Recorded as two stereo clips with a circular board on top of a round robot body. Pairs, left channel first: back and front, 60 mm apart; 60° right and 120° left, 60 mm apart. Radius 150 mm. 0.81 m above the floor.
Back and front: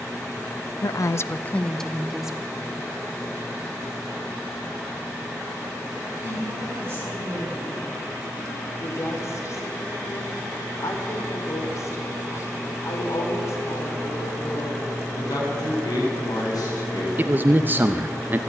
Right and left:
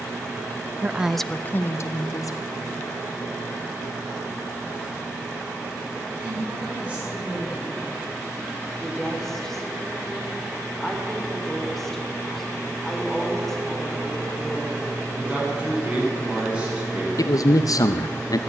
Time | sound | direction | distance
0.8 | a woman speaking | 175° right | 1.0 m
6.2 | a woman speaking | 55° left | 8.5 m
8.8 | a woman speaking | 145° right | 3.5 m
15.2 | a man speaking | 170° right | 8 m
17.2 | a man speaking | 60° right | 0.8 m